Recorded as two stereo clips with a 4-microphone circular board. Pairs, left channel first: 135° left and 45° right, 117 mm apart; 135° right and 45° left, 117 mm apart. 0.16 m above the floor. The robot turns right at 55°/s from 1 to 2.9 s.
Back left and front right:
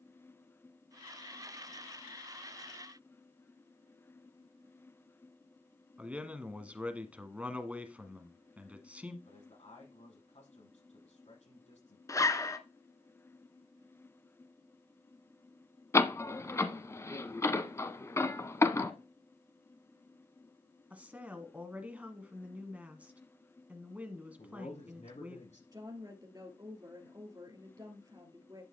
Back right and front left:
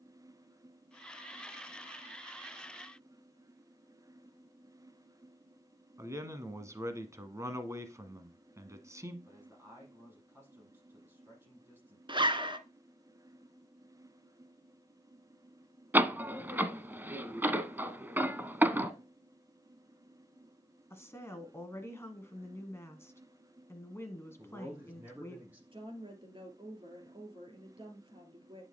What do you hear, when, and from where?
6.0 s a man speaking: 20° left, 1.2 m
9.2 s a man speaking: 120° left, 6.5 m
12.1 s a zipper: 80° left, 0.8 m
15.9 s a door slam: 100° left, 0.8 m
20.9 s a woman speaking: 105° right, 1.1 m
24.4 s a man speaking: 120° left, 7 m
25.7 s a woman speaking: 10° left, 3 m